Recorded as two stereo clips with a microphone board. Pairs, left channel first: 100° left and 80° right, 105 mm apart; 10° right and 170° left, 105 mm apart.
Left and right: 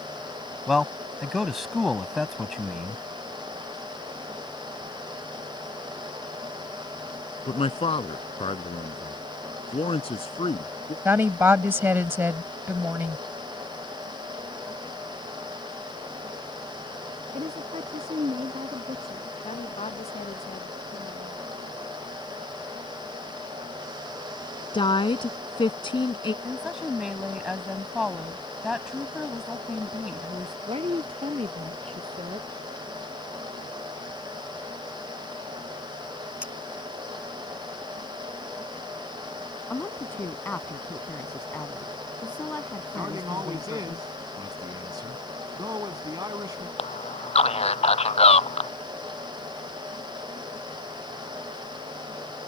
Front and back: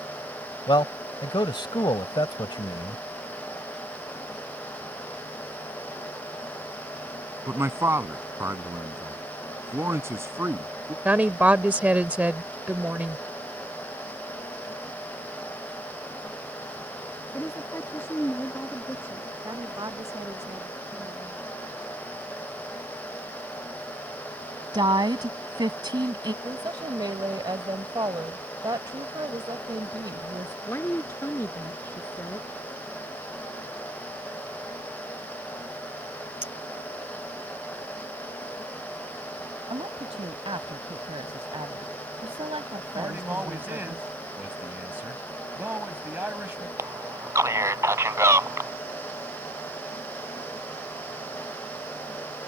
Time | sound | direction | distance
0.7 | a man speaking | 10° left | ?
7.5 | a man speaking | 105° left | ?
11.1 | a woman speaking | 125° right | ?
17.3 | a woman speaking | 80° right | ?
19.4 | a woman speaking | 115° left | ?
24.7 | a woman speaking | 130° left | ?
26.4 | a woman speaking | 165° right | ?
30.7 | a woman speaking | 75° right | ?
36.4 | a clink | 5° right | ?
39.7 | a woman speaking | 165° left | ?
43.0 | a man speaking | 120° right | ?
46.8 | a man speaking | 105° left | ?